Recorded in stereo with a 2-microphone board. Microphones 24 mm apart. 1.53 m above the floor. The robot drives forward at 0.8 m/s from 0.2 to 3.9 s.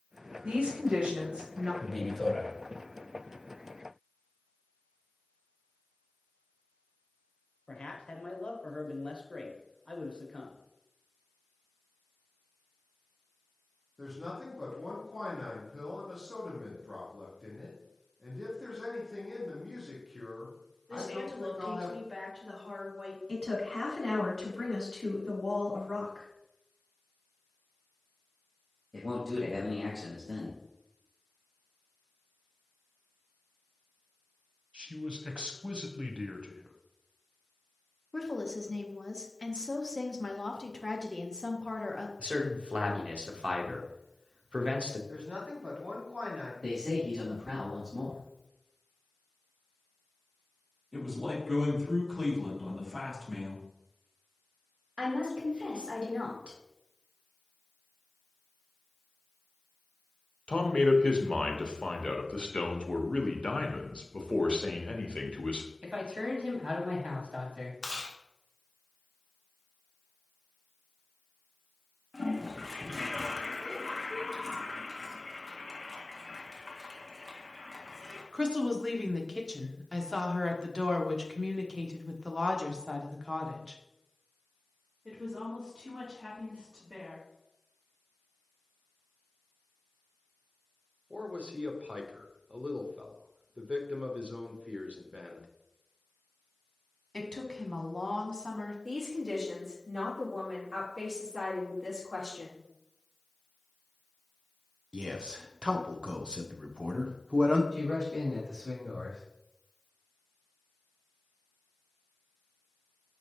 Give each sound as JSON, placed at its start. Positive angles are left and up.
{"t": 0.5, "sound": "a woman speaking", "side_deg": -65, "distance_m": 1.0}
{"t": 1.8, "sound": "a man speaking", "side_deg": 10, "distance_m": 0.5}
{"t": 7.7, "sound": "a man speaking", "side_deg": 55, "distance_m": 0.8}
{"t": 14.0, "sound": "a man speaking", "side_deg": -15, "distance_m": 1.0}
{"t": 20.9, "sound": "a woman speaking", "side_deg": -45, "distance_m": 1.7}
{"t": 23.3, "sound": "a woman speaking", "side_deg": 45, "distance_m": 2.0}
{"t": 28.9, "sound": "a man speaking", "side_deg": 20, "distance_m": 0.9}
{"t": 34.7, "sound": "a man speaking", "side_deg": -55, "distance_m": 0.6}
{"t": 38.1, "sound": "a woman speaking", "side_deg": 35, "distance_m": 0.6}
{"t": 42.2, "sound": "a man speaking", "side_deg": -60, "distance_m": 0.7}
{"t": 45.1, "sound": "a man speaking", "side_deg": -80, "distance_m": 1.4}
{"t": 46.6, "sound": "a man speaking", "side_deg": 20, "distance_m": 1.6}
{"t": 50.9, "sound": "a man speaking", "side_deg": 5, "distance_m": 1.7}
{"t": 55.0, "sound": "a woman speaking", "side_deg": -55, "distance_m": 1.3}
{"t": 60.5, "sound": "a man speaking", "side_deg": 55, "distance_m": 0.6}
{"t": 65.8, "sound": "a man speaking", "side_deg": -85, "distance_m": 1.3}
{"t": 67.8, "sound": "chewing", "side_deg": 20, "distance_m": 0.7}
{"t": 72.1, "sound": "a toilet flushing", "side_deg": 15, "distance_m": 0.9}
{"t": 78.3, "sound": "a woman speaking", "side_deg": -40, "distance_m": 0.6}
{"t": 85.0, "sound": "a woman speaking", "side_deg": -30, "distance_m": 1.5}
{"t": 91.1, "sound": "a man speaking", "side_deg": -75, "distance_m": 0.6}
{"t": 97.1, "sound": "a woman speaking", "side_deg": 40, "distance_m": 0.8}
{"t": 98.8, "sound": "a woman speaking", "side_deg": -10, "distance_m": 2.0}
{"t": 104.9, "sound": "a man speaking", "side_deg": -45, "distance_m": 0.5}
{"t": 107.7, "sound": "a man speaking", "side_deg": 45, "distance_m": 1.9}